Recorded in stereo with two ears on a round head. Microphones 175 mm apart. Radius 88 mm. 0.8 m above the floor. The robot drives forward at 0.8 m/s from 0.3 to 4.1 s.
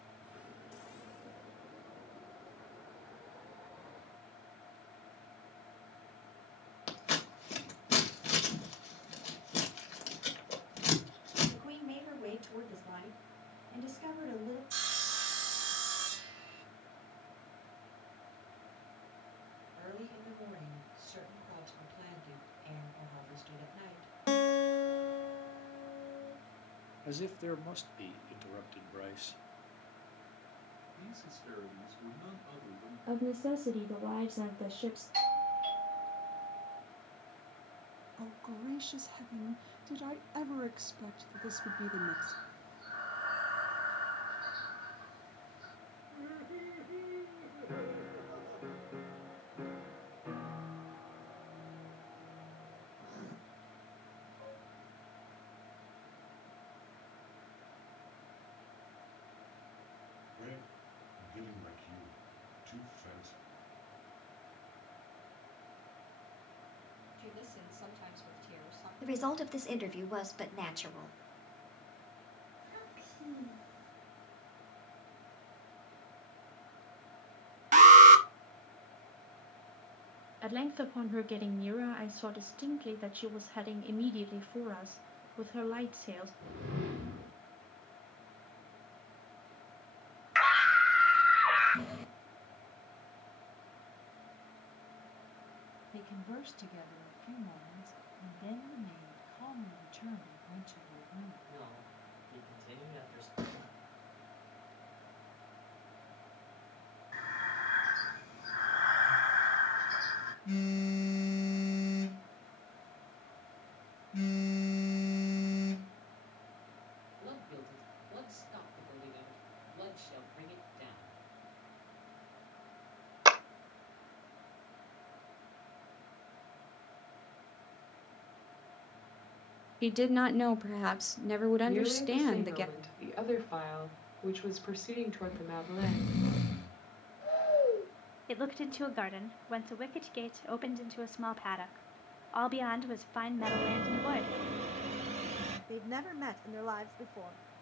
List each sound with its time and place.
6.9 s scissors: 35° left (ahead or behind), 2.5 m
11.5 s a woman speaking: 35° right (ahead or behind), 5 m
14.7 s sawing: 65° right (ahead or behind), 0.8 m
19.8 s a woman speaking: 40° right (ahead or behind), 6 m
24.3 s a guitar: 60° left (ahead or behind), 1.2 m
27.1 s a man speaking: 35° left (ahead or behind), 1.0 m
30.9 s a man speaking: 55° right (ahead or behind), 4 m
33.1 s a woman speaking: 30° right (ahead or behind), 1.4 m
35.1 s a doorbell: 45° right (ahead or behind), 5 m
38.2 s a woman speaking: 25° right (ahead or behind), 0.5 m
41.3 s breathing: 25° right (ahead or behind), 5 m
46.1 s laughter: 65° right (ahead or behind), 2.0 m
47.7 s a piano: 10° right (ahead or behind), 1.1 m
53.0 s writing: 65° right (ahead or behind), 3.5 m
54.4 s dishes clattering: 85° right, 4.5 m
60.4 s a man speaking: 40° right (ahead or behind), 5.5 m
67.2 s a woman speaking: 30° right (ahead or behind), 4 m
69.0 s a woman speaking: centre (ahead or behind), 1.7 m
72.6 s a child speaking: 50° right (ahead or behind), 3.5 m
77.7 s an alarm: 40° right (ahead or behind), 1.0 m
80.4 s a woman speaking: 10° right (ahead or behind), 1.2 m
86.4 s a whoosh: 65° right (ahead or behind), 2.5 m
90.3 s a scream: centre (ahead or behind), 0.9 m
95.9 s a woman speaking: 35° left (ahead or behind), 1.2 m
101.5 s a man speaking: 30° right (ahead or behind), 5 m
103.4 s a thud: 20° right (ahead or behind), 1.6 m
107.1 s breathing: 50° left (ahead or behind), 1.1 m
110.5 s a phone buzzing: 35° left (ahead or behind), 4.5 m
117.2 s a man speaking: 50° right (ahead or behind), 3.5 m
123.2 s a clap: 20° right (ahead or behind), 0.6 m
129.8 s a woman speaking: centre (ahead or behind), 0.7 m
131.7 s a woman speaking: 10° left (ahead or behind), 2.5 m
135.2 s snoring: 55° left (ahead or behind), 1.0 m
138.3 s a woman speaking: 5° left (ahead or behind), 0.6 m
143.4 s a chime: 35° right (ahead or behind), 0.6 m
145.7 s a woman speaking: 15° right (ahead or behind), 0.6 m